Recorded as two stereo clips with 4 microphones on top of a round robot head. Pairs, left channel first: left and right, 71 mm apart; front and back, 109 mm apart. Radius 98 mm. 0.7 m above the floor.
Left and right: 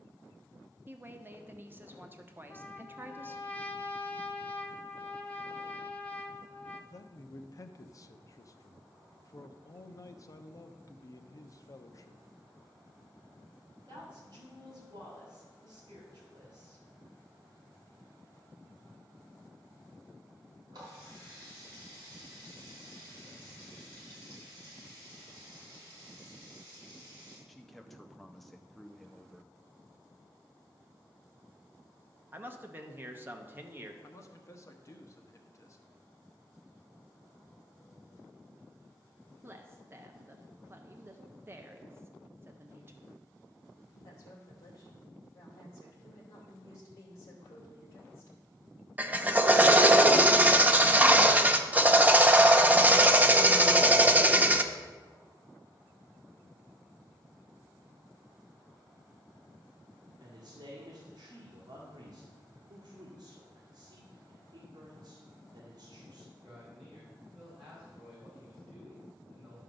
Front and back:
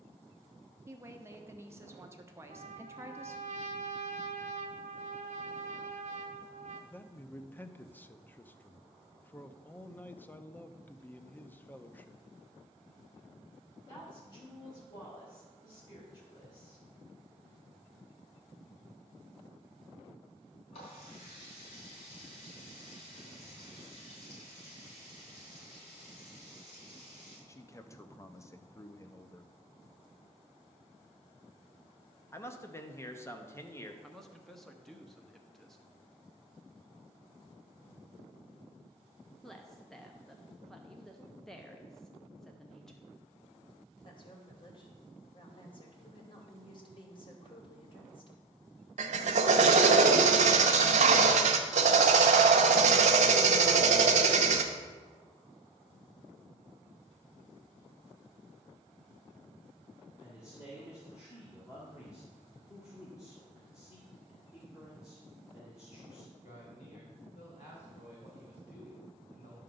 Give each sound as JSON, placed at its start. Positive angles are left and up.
{"t": 0.9, "sound": "a woman speaking", "azimuth_deg": -130, "distance_m": 1.1}
{"t": 2.5, "sound": "a trumpet", "azimuth_deg": 160, "distance_m": 0.8}
{"t": 6.9, "sound": "a man speaking", "azimuth_deg": 70, "distance_m": 0.7}
{"t": 13.9, "sound": "a woman speaking", "azimuth_deg": -55, "distance_m": 4.0}
{"t": 20.7, "sound": "a running tap", "azimuth_deg": -40, "distance_m": 3.5}
{"t": 27.5, "sound": "a man speaking", "azimuth_deg": 5, "distance_m": 0.6}
{"t": 32.3, "sound": "a man speaking", "azimuth_deg": -50, "distance_m": 0.9}
{"t": 34.0, "sound": "a man speaking", "azimuth_deg": 85, "distance_m": 1.2}
{"t": 39.4, "sound": "a woman speaking", "azimuth_deg": -85, "distance_m": 0.7}
{"t": 44.0, "sound": "a woman speaking", "azimuth_deg": 40, "distance_m": 2.5}
{"t": 49.0, "sound": "a drill", "azimuth_deg": -160, "distance_m": 0.6}
{"t": 60.2, "sound": "a man speaking", "azimuth_deg": -60, "distance_m": 1.9}
{"t": 66.4, "sound": "a man speaking", "azimuth_deg": -10, "distance_m": 3.5}